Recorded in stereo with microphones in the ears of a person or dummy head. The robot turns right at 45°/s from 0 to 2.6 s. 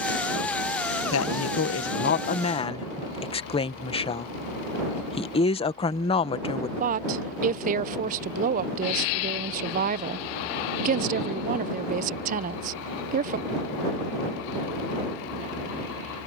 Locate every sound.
1.1 s a woman speaking: 80° left; by 6.7 s 150° left
6.8 s a woman speaking: 45° right (ahead or behind)